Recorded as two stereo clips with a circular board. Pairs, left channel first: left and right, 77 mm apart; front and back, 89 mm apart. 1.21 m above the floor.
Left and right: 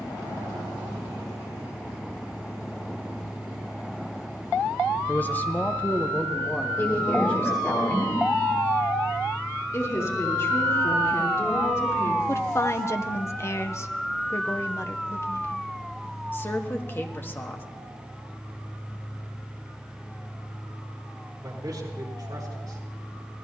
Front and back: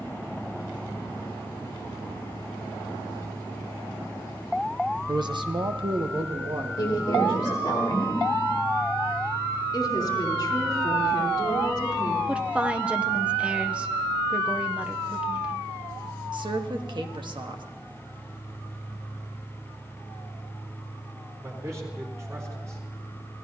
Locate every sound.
5.1 s a man speaking: 150° left, 0.7 m; by 7.8 s 165° left, 2.5 m
6.8 s a woman speaking: 35° left, 2.5 m
9.7 s a woman speaking: 45° left, 4 m
12.3 s a woman speaking: 110° left, 0.7 m
16.3 s a woman speaking: 150° left, 1.4 m
21.4 s a man speaking: 125° right, 4 m